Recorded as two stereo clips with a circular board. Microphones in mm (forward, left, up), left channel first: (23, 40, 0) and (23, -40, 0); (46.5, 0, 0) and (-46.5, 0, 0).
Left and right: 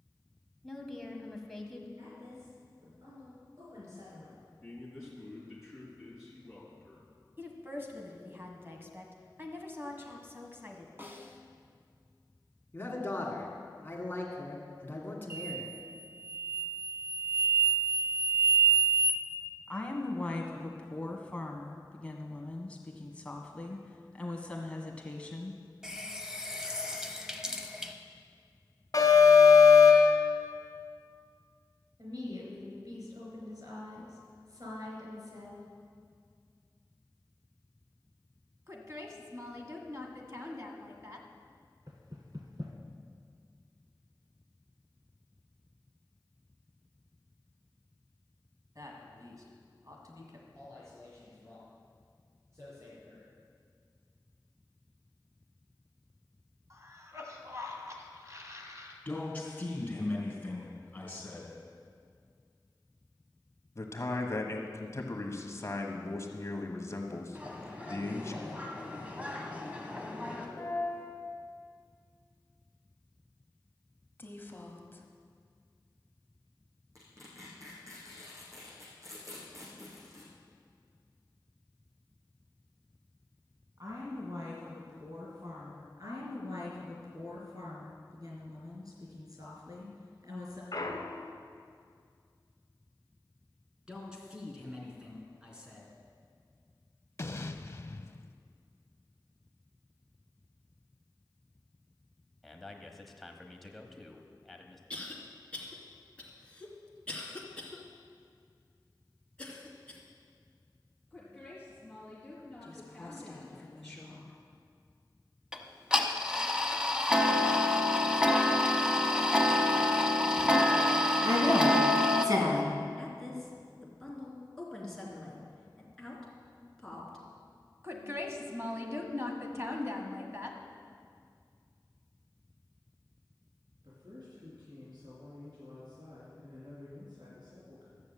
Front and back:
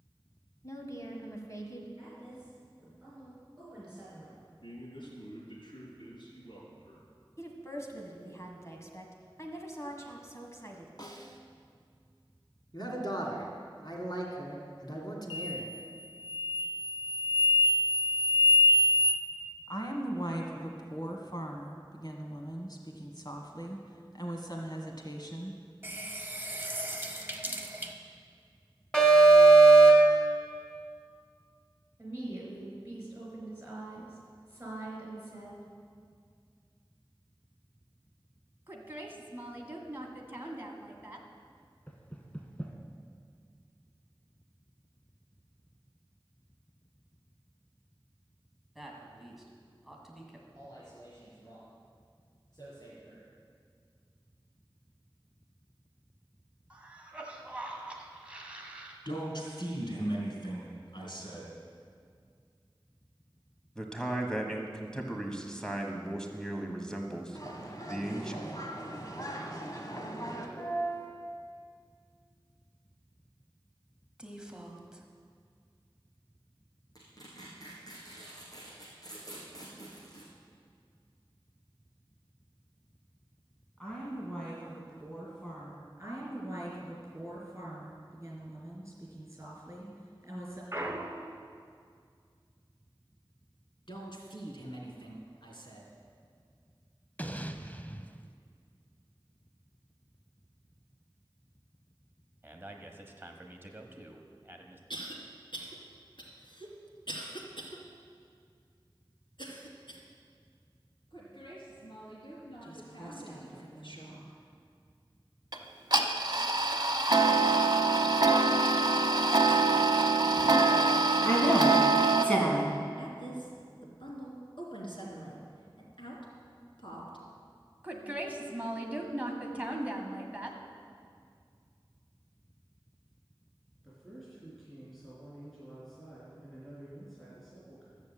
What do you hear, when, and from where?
0.6 s a woman speaking: 5° left, 1.6 m
2.0 s a woman speaking: 105° right, 4.5 m
4.6 s a man speaking: 5° right, 3.5 m
7.4 s a woman speaking: 40° right, 1.7 m
11.0 s a snare drum: 30° right, 1.3 m
12.7 s a man speaking: 30° left, 2.5 m
15.3 s an explosion: 30° right, 0.7 m
19.7 s a woman speaking: 20° left, 1.7 m
25.8 s a running tap: 160° right, 0.9 m
28.9 s an alarm: 80° left, 2.5 m
32.0 s a woman speaking: 110° right, 4 m
38.7 s a woman speaking: 120° right, 1.6 m
41.9 s knocking: 75° right, 1.6 m
48.8 s a man speaking: 95° right, 1.9 m
50.5 s a man speaking: 50° right, 5 m
56.7 s a cough: 110° right, 1.8 m
59.0 s a man speaking: 20° left, 3.5 m
63.8 s a man speaking: 75° left, 1.3 m
67.3 s a bird: 25° right, 1.5 m
70.6 s a piano: 35° left, 2.5 m
74.2 s a woman speaking: 110° left, 1.4 m
77.0 s tearing paper: 45° right, 4 m
83.8 s a woman speaking: 80° right, 2 m
86.0 s a woman speaking: 120° right, 4 m
90.7 s a clunk: 115° left, 1.2 m
93.9 s a man speaking: 10° right, 3 m
97.2 s an explosion: 60° left, 0.5 m
102.4 s a man speaking: straight behind, 1.1 m
104.9 s a cough: 15° left, 2.5 m
111.1 s a woman speaking: 5° right, 4 m
112.6 s a woman speaking: 5° left, 4 m
115.5 s ticking: 165° right, 0.8 m
121.2 s a woman speaking: 75° right, 2.5 m
123.0 s a woman speaking: 5° left, 3 m
127.8 s a woman speaking: 115° right, 1.6 m
133.8 s a man speaking: 90° right, 3.5 m